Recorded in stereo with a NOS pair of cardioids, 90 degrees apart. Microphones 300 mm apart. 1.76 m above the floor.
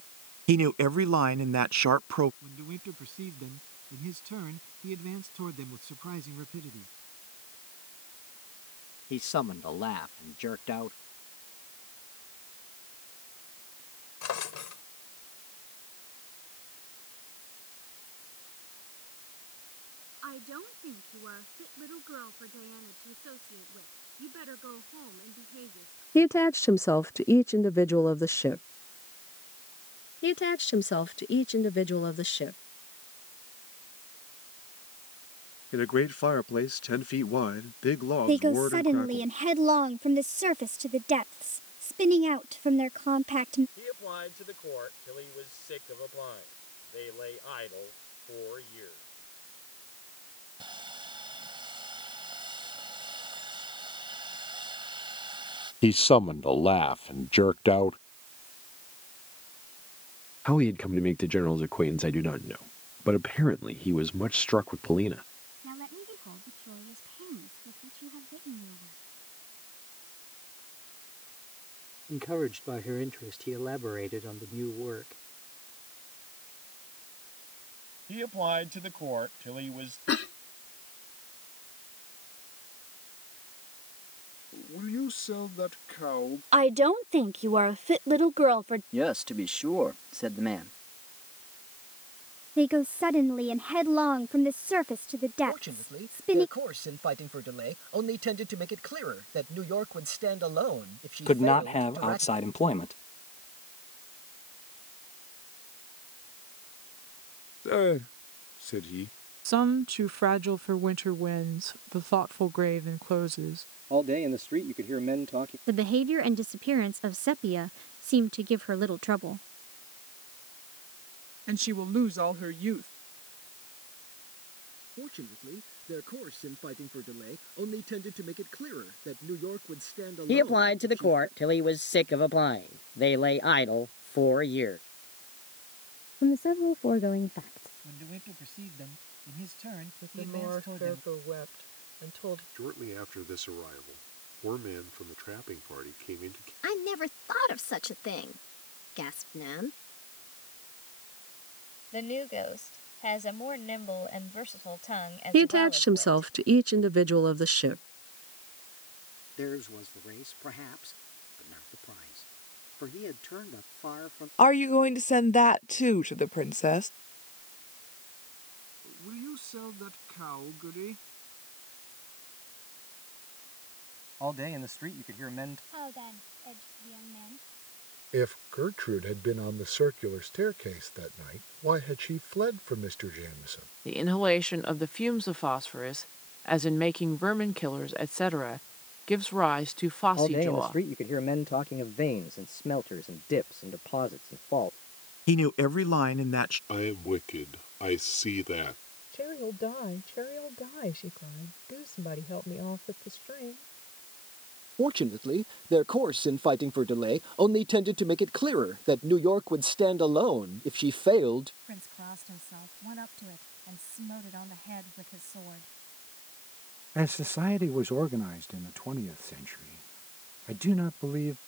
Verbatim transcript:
He knew every line in that sharp pro. When De Winter perceived them, in his turn, he advanced toward them with surprising rapidity. He summoned a laugh and jerked out, I don't think you are a fit little girl for Diana to associate with. You better go home and behave yourself. He attached himself to each individual of the ship. He attached himself to each individual of the ship. In a great fireplace, ten feet wide, big logs They go suddenly and, and headlong from the surface to the depths, spinning out from their compact... He applied to the court till he was sick of applying. They lay idle for years. He summoned a laugh and jerked out, How he had come to make the General's acquaintance I do not know, but apparently he was much struck with Polina. Now let me behold the curious pens with which you have written your work. Encouraged by her interest, he elaborated on the new work. He applied to the court till he was... Will you sell that cow? I don't think you are a fit little girl for... Yes, to be sure, said the man. They go suddenly and headlong from the surface to the depths. Fortunately, spinning... their course in fighting for delay only tended to make it clearer that New York would stand alone if she could not have outside employment. Uh, said he. Some too fragile for winter winds, the thoughtful grave encloses. All day in the street you could hear men talking. The behavior and disappearance of Sepia seemed to give her little trouble. And she will lose all her youth. Fortunately, their course in fighting for delay only tended to make it clearer that New York would stand alone. He applied to the court till he was sick of applying. They lay idle for a year. From the several foregoing facts. When De Winter perceived them, in his turn, he advanced toward them. wept and told... Shortly after this arrival, four men from the trapping party came into... I never thought of such a thing, gasped Nan. The new ghost has a more nimble and versatile tongue as He attached well himself wit. to each individual of the ship. Theirs was the race, perhaps, but not the prize. For he had turned up far from... Are you going to send that, too, to the princess? Will you sell that cow, Goody? All day in the street you could hear men... Oh, then, edged the young man. If Gertrude had been on the circular staircase that night, why had she fled from Mister Jameson? The inhalation of the fumes of phosphorus, as in making vermin killers, et cetera, gives rise to phossy jaw. All day in the street you could hear men talking of veins and smelters and dips and deposits and faults. He knew every line in that... Sh I am wicked. I see that. Cherry'll die. Cherry'll die, she cried. Do somebody help me off with the string. Fortunately, their course in fighting for delay only tended to make it clearer that New York would stand alone if she failed. Prince crossed himself, went up to it, and smote it on the head with his sword. As society was organized in the twentieth century, I do not believe...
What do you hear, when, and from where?
0.5 s a man speaking: 65° right
2.4 s a man speaking: 70° right
9.1 s a man speaking: 70° left
14.2 s a drawer: 65° left
20.2 s a woman speaking: 60° right
26.1 s a woman speaking: 10° left
30.2 s a woman speaking: 40° left
35.7 s a man speaking: 55° left
38.3 s a woman speaking: 25° right
43.8 s a man speaking: 50° left
50.6 s sawing: 15° right
55.8 s a man speaking: 20° left
60.5 s a man speaking: 5° left
65.6 s a woman speaking: 50° right
72.1 s a man speaking: straight ahead
78.1 s a man speaking: 25° right
80.1 s a cough: 50° left
84.5 s a man speaking: 40° left
86.5 s a woman speaking: 25° right
88.9 s a man speaking: 5° right
92.6 s a woman speaking: 5° right
95.5 s a man speaking: 50° right
101.3 s a man speaking: 25° left
107.7 s a man speaking: 45° left
109.5 s a woman speaking: 65° right
113.9 s a man speaking: 25° right
115.7 s a woman speaking: 50° right
121.5 s a woman speaking: 45° right
125.0 s a man speaking: 40° right
130.3 s a man speaking: 40° left
136.2 s a woman speaking: 30° left
137.8 s a man speaking: 30° right
140.0 s a woman speaking: 65° right
142.6 s a man speaking: 65° right
146.6 s a woman speaking: 50° left
151.9 s a woman speaking: 25° left
155.3 s a woman speaking: 55° right
159.4 s a man speaking: 50° left
164.4 s a woman speaking: 25° left
168.8 s a man speaking: 60° right
174.2 s a man speaking: 10° right
175.7 s a woman speaking: 15° right
178.1 s a man speaking: 45° right
183.8 s a woman speaking: 5° left
190.2 s a man speaking: 25° left
195.3 s a man speaking: 55° left
196.7 s a man speaking: 25° left
199.1 s a woman speaking: 30° left
204.8 s a man speaking: 15° right
211.7 s a woman speaking: 35° right
216.9 s a man speaking: 5° right